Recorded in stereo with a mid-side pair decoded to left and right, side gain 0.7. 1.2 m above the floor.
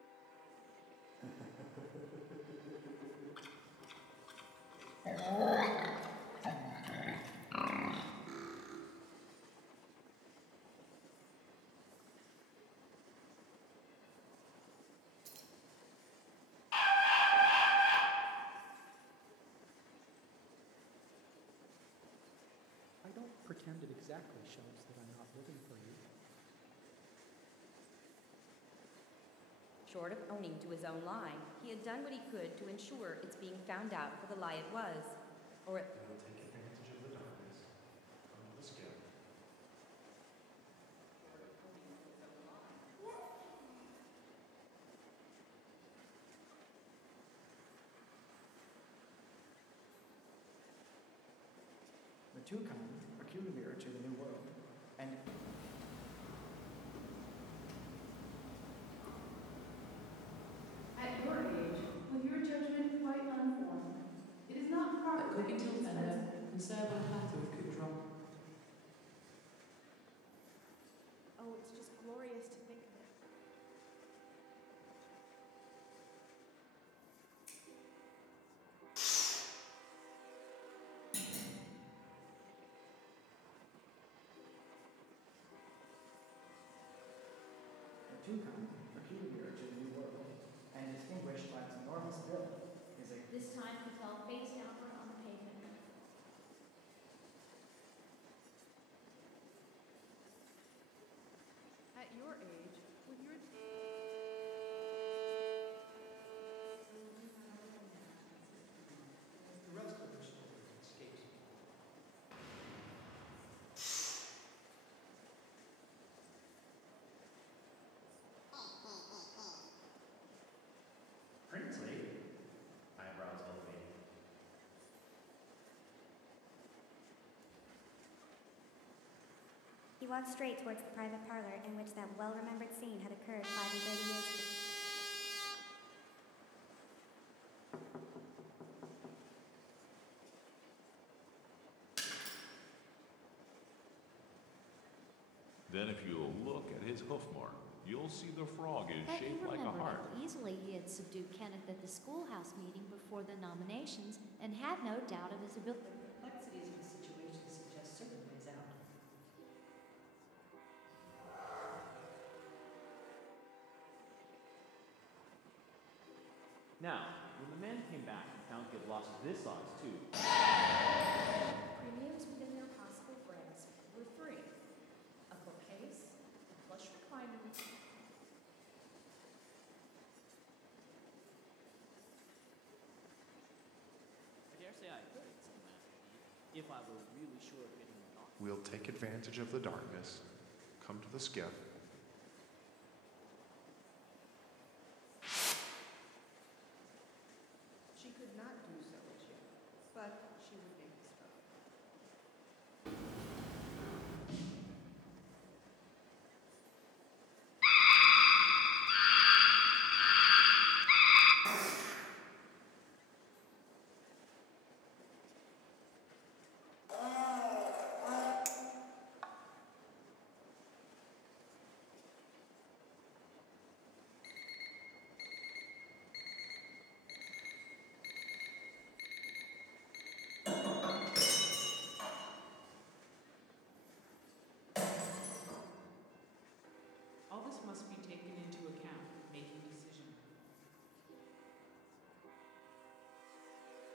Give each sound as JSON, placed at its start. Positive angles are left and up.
{"t": 1.2, "sound": "laughter", "azimuth_deg": -25, "distance_m": 0.9}
{"t": 3.4, "sound": "chewing", "azimuth_deg": 25, "distance_m": 0.8}
{"t": 8.3, "sound": "cutlery clinking", "azimuth_deg": -40, "distance_m": 1.1}
{"t": 15.2, "sound": "keys jangling", "azimuth_deg": -45, "distance_m": 1.1}
{"t": 16.7, "sound": "a scream", "azimuth_deg": 70, "distance_m": 3.0}
{"t": 23.0, "sound": "a man speaking", "azimuth_deg": -50, "distance_m": 0.6}
{"t": 29.9, "sound": "a woman speaking", "azimuth_deg": 25, "distance_m": 0.8}
{"t": 35.9, "sound": "a man speaking", "azimuth_deg": -30, "distance_m": 3.0}
{"t": 41.1, "sound": "a woman speaking", "azimuth_deg": 45, "distance_m": 2.0}
{"t": 43.0, "sound": "a child speaking", "azimuth_deg": 5, "distance_m": 2.0}
{"t": 52.3, "sound": "a man speaking", "azimuth_deg": 15, "distance_m": 1.3}
{"t": 55.3, "sound": "hammering", "azimuth_deg": 55, "distance_m": 1.0}
{"t": 61.0, "sound": "a woman speaking", "azimuth_deg": 70, "distance_m": 3.0}
{"t": 65.2, "sound": "a woman speaking", "azimuth_deg": 25, "distance_m": 3.0}
{"t": 66.9, "sound": "a phone buzzing", "azimuth_deg": -5, "distance_m": 1.2}
{"t": 71.4, "sound": "a woman speaking", "azimuth_deg": -20, "distance_m": 1.2}
{"t": 77.5, "sound": "scissors", "azimuth_deg": 35, "distance_m": 2.5}
{"t": 79.0, "sound": "breathing", "azimuth_deg": 60, "distance_m": 1.0}
{"t": 81.1, "sound": "a clunk", "azimuth_deg": 5, "distance_m": 2.5}
{"t": 88.1, "sound": "a man speaking", "azimuth_deg": -55, "distance_m": 1.3}
{"t": 93.3, "sound": "a woman speaking", "azimuth_deg": 65, "distance_m": 1.2}
{"t": 95.6, "sound": "a snare drum", "azimuth_deg": 10, "distance_m": 3.5}
{"t": 102.0, "sound": "a woman speaking", "azimuth_deg": 45, "distance_m": 0.7}
{"t": 103.5, "sound": "a violin", "azimuth_deg": -65, "distance_m": 0.5}
{"t": 106.9, "sound": "a woman speaking", "azimuth_deg": -50, "distance_m": 3.0}
{"t": 109.7, "sound": "a man speaking", "azimuth_deg": 40, "distance_m": 2.5}
{"t": 112.3, "sound": "an explosion", "azimuth_deg": 45, "distance_m": 2.5}
{"t": 113.8, "sound": "breathing", "azimuth_deg": 45, "distance_m": 3.0}
{"t": 118.5, "sound": "laughter", "azimuth_deg": 50, "distance_m": 0.9}
{"t": 121.5, "sound": "a man speaking", "azimuth_deg": 25, "distance_m": 3.0}
{"t": 127.4, "sound": "tearing paper", "azimuth_deg": -30, "distance_m": 2.0}
{"t": 130.0, "sound": "a woman speaking", "azimuth_deg": 50, "distance_m": 0.7}
{"t": 133.4, "sound": "a trumpet", "azimuth_deg": 10, "distance_m": 0.9}
{"t": 137.7, "sound": "knocking", "azimuth_deg": 30, "distance_m": 0.7}
{"t": 142.0, "sound": "breaking glass", "azimuth_deg": 15, "distance_m": 3.5}
{"t": 145.7, "sound": "a man speaking", "azimuth_deg": 65, "distance_m": 0.6}
{"t": 149.1, "sound": "a woman speaking", "azimuth_deg": -20, "distance_m": 0.8}
{"t": 155.8, "sound": "a man speaking", "azimuth_deg": -5, "distance_m": 3.0}
{"t": 160.9, "sound": "a cat meowing", "azimuth_deg": 55, "distance_m": 4.0}
{"t": 166.8, "sound": "a man speaking", "azimuth_deg": -40, "distance_m": 0.7}
{"t": 170.1, "sound": "a shout", "azimuth_deg": 60, "distance_m": 1.0}
{"t": 171.7, "sound": "a woman speaking", "azimuth_deg": -35, "distance_m": 1.7}
{"t": 177.5, "sound": "a thud", "azimuth_deg": 60, "distance_m": 1.6}
{"t": 184.5, "sound": "a man speaking", "azimuth_deg": -30, "distance_m": 0.5}
{"t": 188.4, "sound": "a man speaking", "azimuth_deg": -40, "distance_m": 0.7}
{"t": 195.2, "sound": "a whoosh", "azimuth_deg": 15, "distance_m": 0.9}
{"t": 198.0, "sound": "a woman speaking", "azimuth_deg": 30, "distance_m": 1.3}
{"t": 202.8, "sound": "hammering", "azimuth_deg": -20, "distance_m": 2.0}
{"t": 204.3, "sound": "a snare drum", "azimuth_deg": 35, "distance_m": 3.0}
{"t": 207.6, "sound": "a scream", "azimuth_deg": 50, "distance_m": 0.8}
{"t": 211.4, "sound": "a gunshot", "azimuth_deg": -20, "distance_m": 1.1}
{"t": 216.9, "sound": "a blender", "azimuth_deg": 65, "distance_m": 1.1}
{"t": 218.4, "sound": "a clink", "azimuth_deg": -20, "distance_m": 0.8}
{"t": 224.2, "sound": "an alarm clock", "azimuth_deg": 65, "distance_m": 0.8}
{"t": 230.4, "sound": "breaking glass", "azimuth_deg": 15, "distance_m": 3.0}
{"t": 237.3, "sound": "a woman speaking", "azimuth_deg": -35, "distance_m": 1.8}